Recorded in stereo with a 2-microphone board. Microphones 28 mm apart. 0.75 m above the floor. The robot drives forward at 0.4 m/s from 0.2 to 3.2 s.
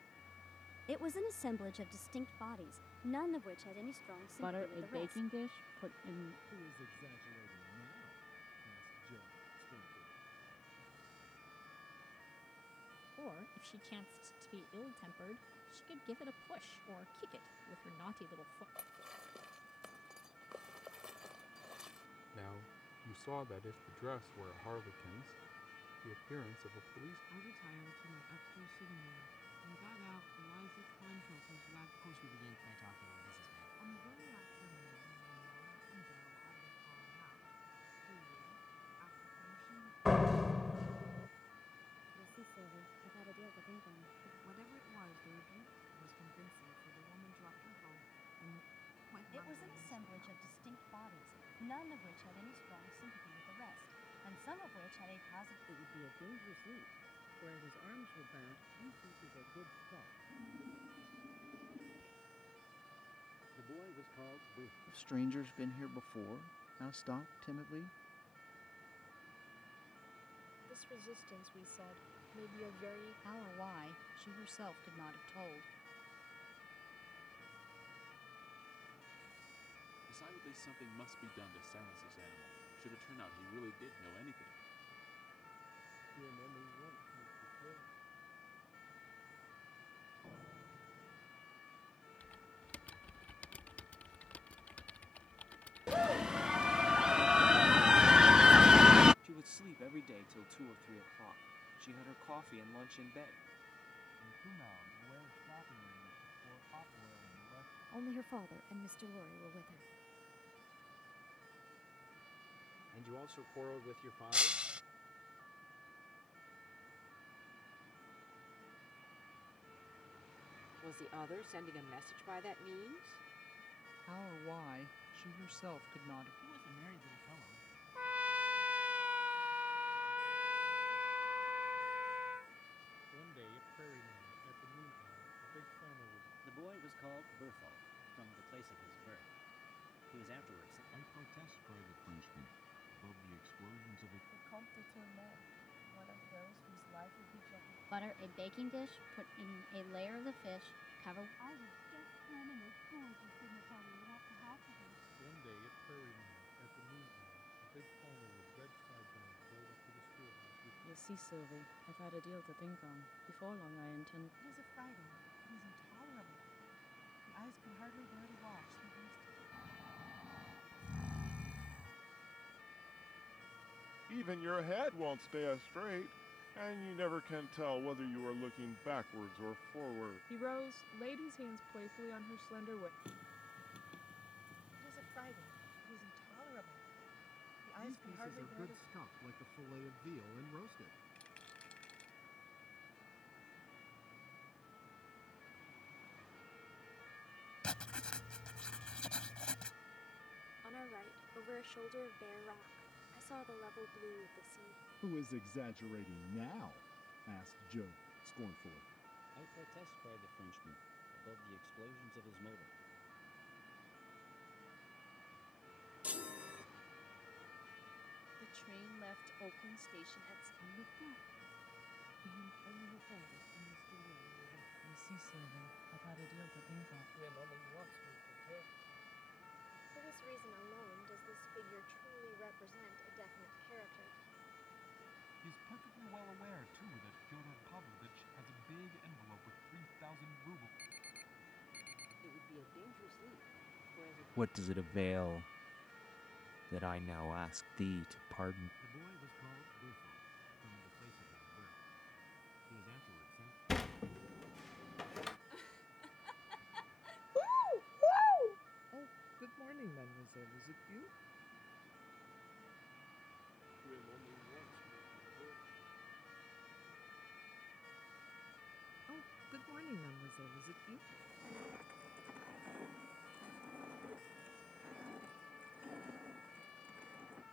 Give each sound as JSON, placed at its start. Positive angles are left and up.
{"t": 0.9, "sound": "a woman speaking", "side_deg": 15}
{"t": 4.4, "sound": "a woman speaking", "side_deg": -50}
{"t": 6.5, "sound": "a man speaking", "side_deg": -55}
{"t": 13.2, "sound": "a woman speaking", "side_deg": 0}
{"t": 18.8, "sound": "dishes clattering", "side_deg": -20}
{"t": 22.3, "sound": "a man speaking", "side_deg": 25}
{"t": 27.3, "sound": "a woman speaking", "side_deg": 25}
{"t": 32.0, "sound": "a man speaking", "side_deg": 25}
{"t": 33.8, "sound": "a woman speaking", "side_deg": 5}
{"t": 40.0, "sound": "a door slam", "side_deg": -5}
{"t": 42.1, "sound": "a woman speaking", "side_deg": -80}
{"t": 44.4, "sound": "a woman speaking", "side_deg": -60}
{"t": 49.3, "sound": "a woman speaking", "side_deg": 40}
{"t": 55.7, "sound": "a woman speaking", "side_deg": -85}
{"t": 58.8, "sound": "a man speaking", "side_deg": 0}
{"t": 60.3, "sound": "a splash", "side_deg": -45}
{"t": 63.5, "sound": "a man speaking", "side_deg": 40}
{"t": 64.9, "sound": "a man speaking", "side_deg": 45}
{"t": 70.7, "sound": "a woman speaking", "side_deg": -55}
{"t": 73.2, "sound": "a woman speaking", "side_deg": -30}
{"t": 80.1, "sound": "a man speaking", "side_deg": 25}
{"t": 86.2, "sound": "a man speaking", "side_deg": -80}
{"t": 90.2, "sound": "a door slam", "side_deg": -85}
{"t": 92.2, "sound": "typing on a keyboard", "side_deg": 65}
{"t": 95.9, "sound": "a scream", "side_deg": -30}
{"t": 99.2, "sound": "a man speaking", "side_deg": -40}
{"t": 104.2, "sound": "a man speaking", "side_deg": -65}
{"t": 107.9, "sound": "a woman speaking", "side_deg": -50}
{"t": 112.9, "sound": "a man speaking", "side_deg": -40}
{"t": 114.3, "sound": "breaking glass", "side_deg": -40}
{"t": 120.8, "sound": "a woman speaking", "side_deg": -45}
{"t": 124.1, "sound": "a woman speaking", "side_deg": -30}
{"t": 126.4, "sound": "a man speaking", "side_deg": 55}
{"t": 128.0, "sound": "a trumpet", "side_deg": -70}
{"t": 133.1, "sound": "a man speaking", "side_deg": -65}
{"t": 136.4, "sound": "a man speaking", "side_deg": -10}
{"t": 140.9, "sound": "a man speaking", "side_deg": -50}
{"t": 144.3, "sound": "a woman speaking", "side_deg": -15}
{"t": 147.9, "sound": "a woman speaking", "side_deg": -25}
{"t": 151.4, "sound": "a woman speaking", "side_deg": -80}
{"t": 155.2, "sound": "a man speaking", "side_deg": 10}
{"t": 160.8, "sound": "a woman speaking", "side_deg": 30}
{"t": 164.4, "sound": "a woman speaking", "side_deg": 10}
{"t": 169.5, "sound": "snoring", "side_deg": -45}
{"t": 174.1, "sound": "a man speaking", "side_deg": -35}
{"t": 180.3, "sound": "a woman speaking", "side_deg": 30}
{"t": 183.0, "sound": "a running tap", "side_deg": -40}
{"t": 184.8, "sound": "a woman speaking", "side_deg": 35}
{"t": 187.8, "sound": "a man speaking", "side_deg": -55}
{"t": 191.2, "sound": "a rattle", "side_deg": 45}
{"t": 197.6, "sound": "writing", "side_deg": 40}
{"t": 200.6, "sound": "a woman speaking", "side_deg": 20}
{"t": 205.0, "sound": "a man speaking", "side_deg": 40}
{"t": 209.3, "sound": "a man speaking", "side_deg": -15}
{"t": 216.0, "sound": "a chime", "side_deg": -60}
{"t": 218.4, "sound": "a woman speaking", "side_deg": 35}
{"t": 220.6, "sound": "a woman speaking", "side_deg": -60}
{"t": 222.6, "sound": "a woman speaking", "side_deg": -10}
{"t": 224.8, "sound": "a woman speaking", "side_deg": -30}
{"t": 227.2, "sound": "a man speaking", "side_deg": -80}
{"t": 229.9, "sound": "a woman speaking", "side_deg": 55}
{"t": 235.4, "sound": "a man speaking", "side_deg": -65}
{"t": 240.8, "sound": "an alarm", "side_deg": -80}
{"t": 242.2, "sound": "a woman speaking", "side_deg": 35}
{"t": 244.4, "sound": "a man speaking", "side_deg": -20}
{"t": 248.8, "sound": "a man speaking", "side_deg": -85}
{"t": 253.7, "sound": "a sliding door", "side_deg": 10}
{"t": 255.5, "sound": "a giggle", "side_deg": 30}
{"t": 257.4, "sound": "a bird", "side_deg": 40}
{"t": 258.9, "sound": "a woman speaking", "side_deg": -55}
{"t": 263.8, "sound": "a man speaking", "side_deg": -45}
{"t": 269.1, "sound": "a woman speaking", "side_deg": -80}
{"t": 271.1, "sound": "crushing", "side_deg": -90}